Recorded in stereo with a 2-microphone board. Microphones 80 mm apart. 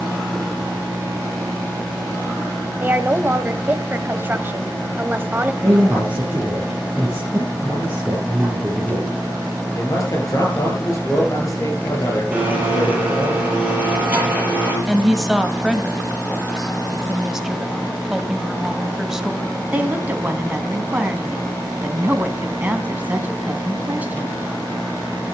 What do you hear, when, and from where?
2.8 s a woman speaking: 25° right (ahead or behind), 1.2 m
5.6 s a man speaking: 10° right (ahead or behind), 7 m
9.8 s a man speaking: 40° left (ahead or behind), 6 m
12.3 s a blender: 20° right (ahead or behind), 7 m
14.9 s a woman speaking: 5° right (ahead or behind), 1.7 m
19.7 s a woman speaking: 20° right (ahead or behind), 2.5 m